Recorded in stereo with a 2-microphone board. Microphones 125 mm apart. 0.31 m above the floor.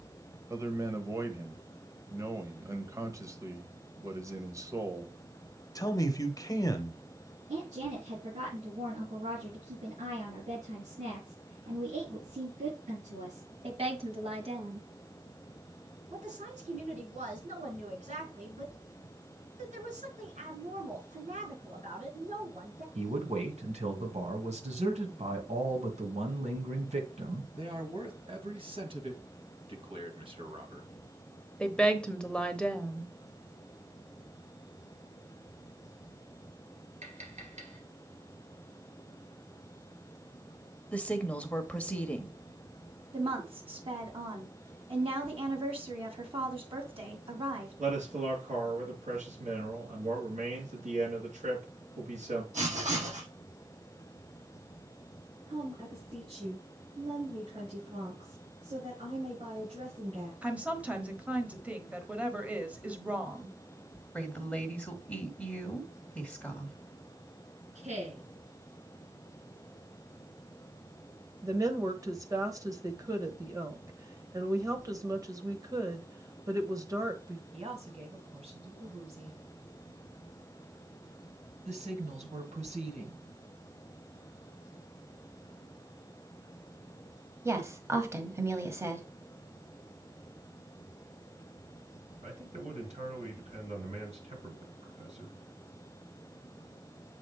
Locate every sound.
0.5 s a man speaking: 25° right (ahead or behind), 1.2 m
5.8 s a man speaking: 30° left (ahead or behind), 1.0 m
7.5 s a woman speaking: 70° right (ahead or behind), 5 m
13.6 s a woman speaking: 50° right (ahead or behind), 1.8 m
16.1 s a woman speaking: 75° right (ahead or behind), 4 m
22.9 s a man speaking: 65° right (ahead or behind), 2 m
27.5 s a man speaking: 50° right (ahead or behind), 1.8 m
31.6 s a woman speaking: 5° left (ahead or behind), 0.9 m
37.0 s tapping: 70° right (ahead or behind), 2.5 m
40.9 s a woman speaking: 10° left (ahead or behind), 1.1 m
43.1 s a woman speaking: 50° right (ahead or behind), 2.5 m
47.8 s a man speaking: 70° right (ahead or behind), 4 m
52.5 s writing: 70° right (ahead or behind), 4 m
55.5 s a woman speaking: 55° right (ahead or behind), 4 m
60.4 s a woman speaking: 10° right (ahead or behind), 1.2 m
64.1 s a woman speaking: 10° left (ahead or behind), 1.6 m
67.8 s a woman speaking: 65° right (ahead or behind), 3.5 m
71.4 s a woman speaking: 30° right (ahead or behind), 1.2 m
77.5 s a woman speaking: 55° right (ahead or behind), 2.5 m
81.7 s a woman speaking: 65° right (ahead or behind), 3 m
87.5 s a woman speaking: 25° right (ahead or behind), 1.4 m
92.2 s a man speaking: 65° right (ahead or behind), 3.5 m